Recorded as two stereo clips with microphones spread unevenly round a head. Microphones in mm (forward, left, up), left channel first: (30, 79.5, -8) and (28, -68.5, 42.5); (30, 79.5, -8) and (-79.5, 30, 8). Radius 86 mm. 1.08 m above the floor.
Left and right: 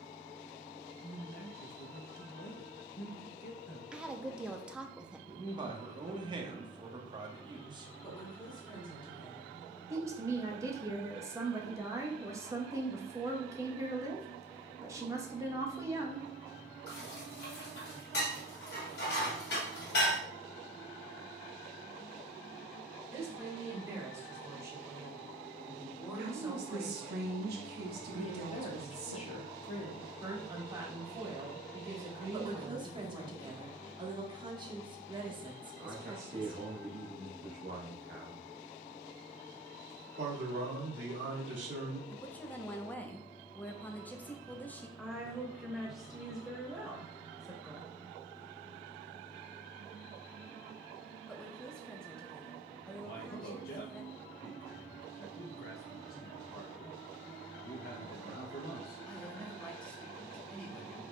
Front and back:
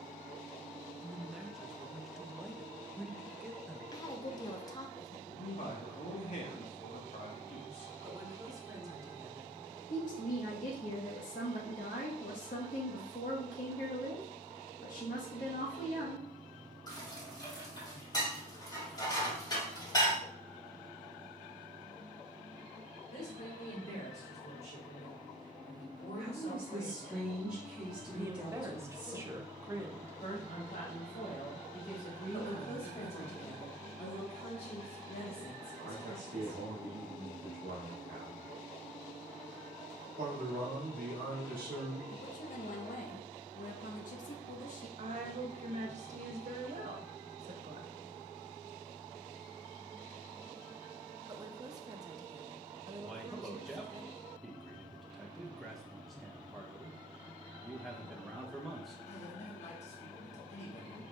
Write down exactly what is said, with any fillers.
And the managers were much delighted. Where did you get them? I had a good deal of talk with him. We buy her own hands for her private use. But when close friends are together. Seems to me I did hear that somebody died or something before we came here to live. But she must have been awfully young. This greatly embarrassed his lordship. How is this strange case to be embarrassed? Sure. Grin, burnt on platinum foil, he gives a green. But when close friends are together, a little conscious reticence. I can stay at home eating with one cow. Farther on, beyond discernment. The butcher then went away, whereupon the gypsy pulled the sheep. I hope your majesty is very well, said Clara. But when close friends are together, a little Why, hello, Jeff. Detective grasping his hand heartily. You haven't been around for months. I would not like to speak to anybody.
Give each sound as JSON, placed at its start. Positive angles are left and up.
{"t": 1.0, "sound": "a man speaking", "azimuth_deg": 115, "distance_m": 0.7}
{"t": 3.9, "sound": "a woman speaking", "azimuth_deg": 20, "distance_m": 0.5}
{"t": 5.3, "sound": "a man speaking", "azimuth_deg": -25, "distance_m": 1.1}
{"t": 8.0, "sound": "a woman speaking", "azimuth_deg": 140, "distance_m": 1.5}
{"t": 9.9, "sound": "a woman speaking", "azimuth_deg": -15, "distance_m": 1.0}
{"t": 16.9, "sound": "dishes clattering", "azimuth_deg": 80, "distance_m": 1.9}
{"t": 23.1, "sound": "a woman speaking", "azimuth_deg": -10, "distance_m": 1.5}
{"t": 26.2, "sound": "a woman speaking", "azimuth_deg": -70, "distance_m": 1.2}
{"t": 28.2, "sound": "a woman speaking", "azimuth_deg": 135, "distance_m": 1.1}
{"t": 30.2, "sound": "a woman speaking", "azimuth_deg": -15, "distance_m": 1.7}
{"t": 32.3, "sound": "a woman speaking", "azimuth_deg": -25, "distance_m": 1.3}
{"t": 35.8, "sound": "a man speaking", "azimuth_deg": -135, "distance_m": 0.8}
{"t": 40.2, "sound": "a man speaking", "azimuth_deg": -120, "distance_m": 1.6}
{"t": 42.1, "sound": "a woman speaking", "azimuth_deg": 15, "distance_m": 0.8}
{"t": 45.0, "sound": "a woman speaking", "azimuth_deg": 175, "distance_m": 1.0}
{"t": 51.3, "sound": "a woman speaking", "azimuth_deg": 150, "distance_m": 0.7}
{"t": 53.0, "sound": "a man speaking", "azimuth_deg": 115, "distance_m": 0.7}
{"t": 59.1, "sound": "a man speaking", "azimuth_deg": 20, "distance_m": 0.9}